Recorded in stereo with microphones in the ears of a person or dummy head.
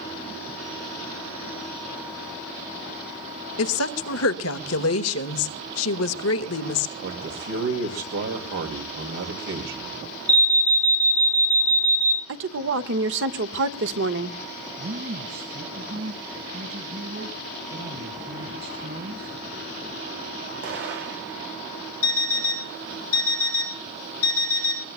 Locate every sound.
3.6 s a woman speaking: 85° left, 1.1 m
7.0 s a man speaking: 70° right (ahead or behind), 2.5 m
10.3 s an alarm: 10° left (ahead or behind), 1.2 m
12.3 s a woman speaking: 75° right (ahead or behind), 0.9 m
14.8 s a man speaking: 55° right (ahead or behind), 2 m
20.6 s an explosion: 55° right (ahead or behind), 3 m
22.0 s an alarm clock: 15° left (ahead or behind), 1.2 m